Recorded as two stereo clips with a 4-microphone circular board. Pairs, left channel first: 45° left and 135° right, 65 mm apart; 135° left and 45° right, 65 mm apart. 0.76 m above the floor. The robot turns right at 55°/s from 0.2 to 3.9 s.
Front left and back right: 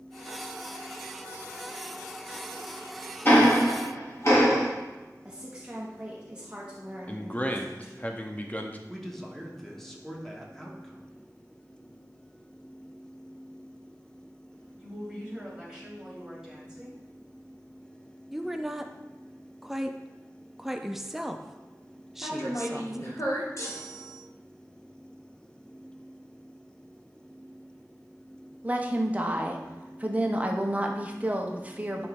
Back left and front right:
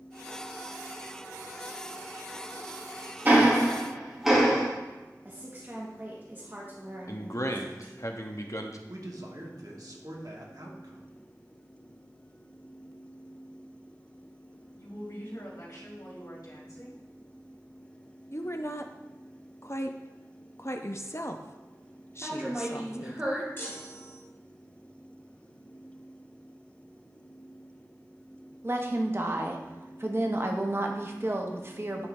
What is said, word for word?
A six-strand plate is hard to learn. Ingrained, having begun to... We desire this or that outcome. You will read her a lecture while you are dancing? You were not quite, quite yourself. After my being hurt. Let him die, for then I will not be filled with fear.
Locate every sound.
3.2 s ticking: straight ahead, 1.4 m; by 4.7 s 35° left, 1.4 m
5.2 s a woman speaking: 75° right, 0.9 m
7.1 s a man speaking: 105° left, 0.7 m
8.9 s a man speaking: 40° right, 1.2 m
14.8 s a woman speaking: 145° left, 3 m
18.3 s a woman speaking: 145° left, 0.5 m
22.2 s a woman speaking: 25° left, 2 m
23.6 s a chime: 80° left, 1.4 m
28.6 s a woman speaking: 80° right, 0.8 m